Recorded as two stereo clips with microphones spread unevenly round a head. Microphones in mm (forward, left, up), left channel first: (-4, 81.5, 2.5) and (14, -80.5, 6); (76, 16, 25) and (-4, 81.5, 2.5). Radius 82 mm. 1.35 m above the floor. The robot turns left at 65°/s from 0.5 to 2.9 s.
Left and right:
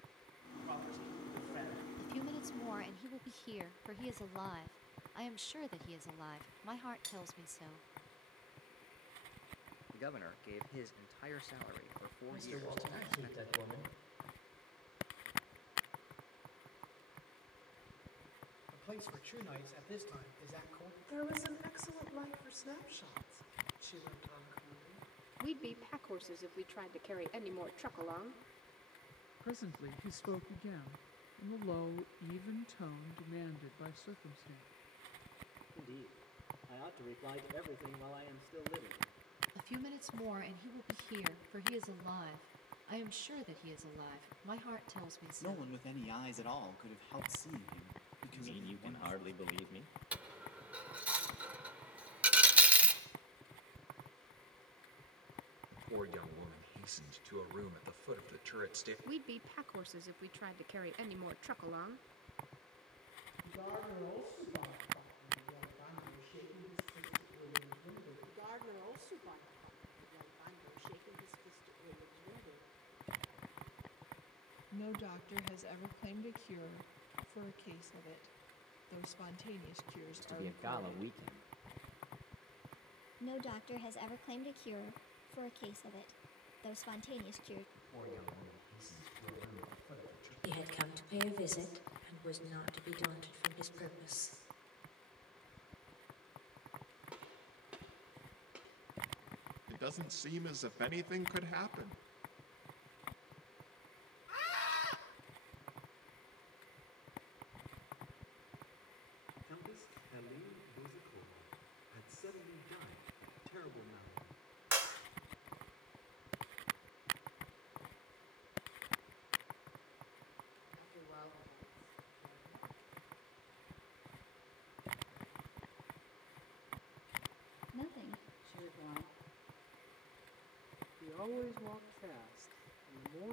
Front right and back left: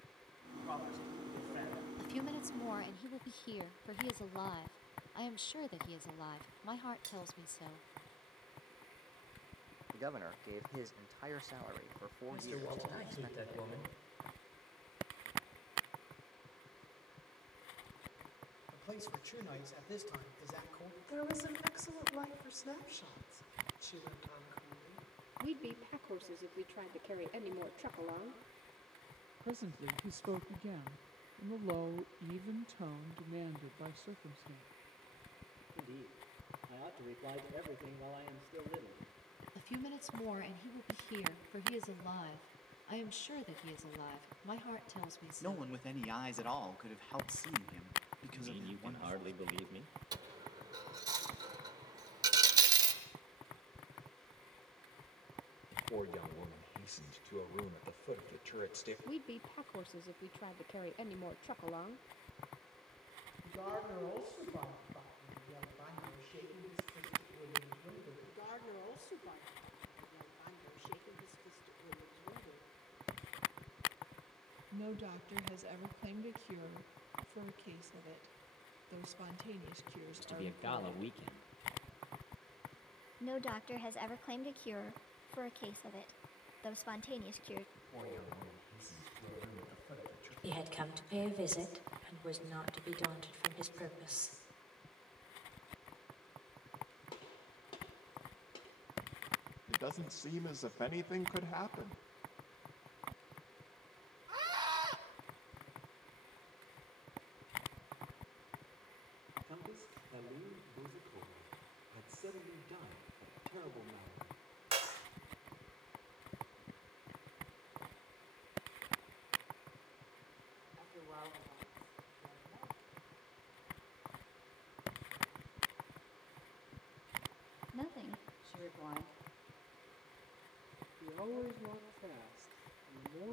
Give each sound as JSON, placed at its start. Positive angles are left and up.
{"t": 0.7, "sound": "a man speaking", "azimuth_deg": -135, "distance_m": 9.0}
{"t": 2.0, "sound": "a woman speaking", "azimuth_deg": 65, "distance_m": 0.7}
{"t": 7.0, "sound": "cutlery clinking", "azimuth_deg": -175, "distance_m": 1.9}
{"t": 9.9, "sound": "a man speaking", "azimuth_deg": 100, "distance_m": 0.6}
{"t": 12.3, "sound": "a man speaking", "azimuth_deg": 25, "distance_m": 6.5}
{"t": 18.7, "sound": "a man speaking", "azimuth_deg": 15, "distance_m": 5.5}
{"t": 21.0, "sound": "a woman speaking", "azimuth_deg": 20, "distance_m": 5.5}
{"t": 25.4, "sound": "a woman speaking", "azimuth_deg": -175, "distance_m": 2.5}
{"t": 29.4, "sound": "a woman speaking", "azimuth_deg": 110, "distance_m": 0.7}
{"t": 35.8, "sound": "a man speaking", "azimuth_deg": 175, "distance_m": 2.5}
{"t": 39.5, "sound": "a woman speaking", "azimuth_deg": -45, "distance_m": 1.9}
{"t": 45.4, "sound": "a man speaking", "azimuth_deg": 40, "distance_m": 1.8}
{"t": 48.3, "sound": "a man speaking", "azimuth_deg": 145, "distance_m": 1.9}
{"t": 50.1, "sound": "a dropped coin", "azimuth_deg": -160, "distance_m": 1.2}
{"t": 55.7, "sound": "a man speaking", "azimuth_deg": -90, "distance_m": 2.0}
{"t": 59.0, "sound": "a woman speaking", "azimuth_deg": -100, "distance_m": 0.6}
{"t": 63.4, "sound": "a woman speaking", "azimuth_deg": 45, "distance_m": 6.5}
{"t": 68.3, "sound": "a woman speaking", "azimuth_deg": -30, "distance_m": 3.5}
{"t": 74.7, "sound": "a woman speaking", "azimuth_deg": 145, "distance_m": 1.7}
{"t": 80.1, "sound": "a man speaking", "azimuth_deg": -15, "distance_m": 1.3}
{"t": 83.2, "sound": "a woman speaking", "azimuth_deg": 40, "distance_m": 1.1}
{"t": 87.8, "sound": "a man speaking", "azimuth_deg": 30, "distance_m": 9.0}
{"t": 90.4, "sound": "a woman speaking", "azimuth_deg": 60, "distance_m": 5.5}
{"t": 97.1, "sound": "a gunshot", "azimuth_deg": 0, "distance_m": 5.0}
{"t": 99.7, "sound": "a man speaking", "azimuth_deg": -115, "distance_m": 1.5}
{"t": 104.3, "sound": "a scream", "azimuth_deg": 90, "distance_m": 4.5}
{"t": 109.5, "sound": "a man speaking", "azimuth_deg": 110, "distance_m": 3.5}
{"t": 114.7, "sound": "a clap", "azimuth_deg": -160, "distance_m": 3.0}
{"t": 120.8, "sound": "a woman speaking", "azimuth_deg": 65, "distance_m": 4.5}
{"t": 127.7, "sound": "a woman speaking", "azimuth_deg": 45, "distance_m": 2.5}
{"t": 131.0, "sound": "a woman speaking", "azimuth_deg": 180, "distance_m": 2.0}